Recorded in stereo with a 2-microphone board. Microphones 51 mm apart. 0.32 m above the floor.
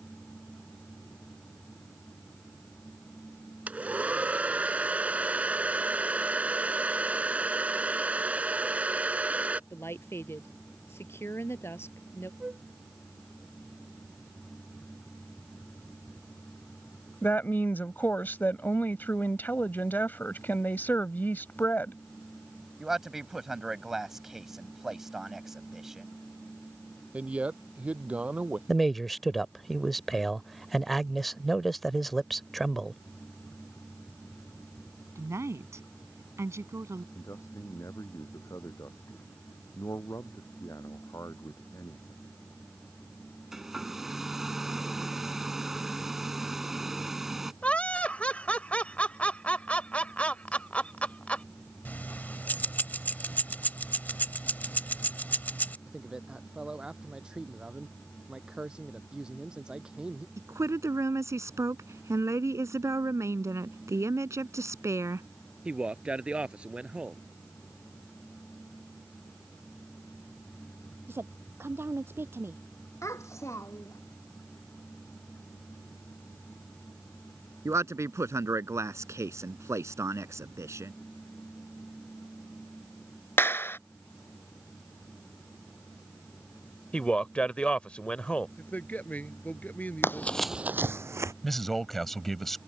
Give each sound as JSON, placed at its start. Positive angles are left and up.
{"t": 3.7, "sound": "a hair dryer", "side_deg": -30}
{"t": 9.7, "sound": "a woman speaking", "side_deg": 50}
{"t": 12.4, "sound": "a flute", "side_deg": -25}
{"t": 17.2, "sound": "a woman speaking", "side_deg": 40}
{"t": 22.8, "sound": "a man speaking", "side_deg": -10}
{"t": 27.1, "sound": "a man speaking", "side_deg": -25}
{"t": 28.7, "sound": "a man speaking", "side_deg": 0}
{"t": 35.1, "sound": "a woman speaking", "side_deg": -65}
{"t": 37.1, "sound": "a man speaking", "side_deg": 85}
{"t": 43.5, "sound": "a hair dryer", "side_deg": -5}
{"t": 47.6, "sound": "laughter", "side_deg": 25}
{"t": 51.9, "sound": "keys jangling", "side_deg": 35}
{"t": 55.9, "sound": "a man speaking", "side_deg": -15}
{"t": 60.4, "sound": "a woman speaking", "side_deg": -70}
{"t": 65.7, "sound": "a man speaking", "side_deg": -20}
{"t": 71.1, "sound": "a woman speaking", "side_deg": -50}
{"t": 73.0, "sound": "a child speaking", "side_deg": 65}
{"t": 77.7, "sound": "a man speaking", "side_deg": -70}
{"t": 83.4, "sound": "a clap", "side_deg": 45}
{"t": 86.9, "sound": "a man speaking", "side_deg": 20}
{"t": 88.6, "sound": "a man speaking", "side_deg": 30}
{"t": 90.0, "sound": "running footsteps", "side_deg": 50}
{"t": 91.4, "sound": "a man speaking", "side_deg": 5}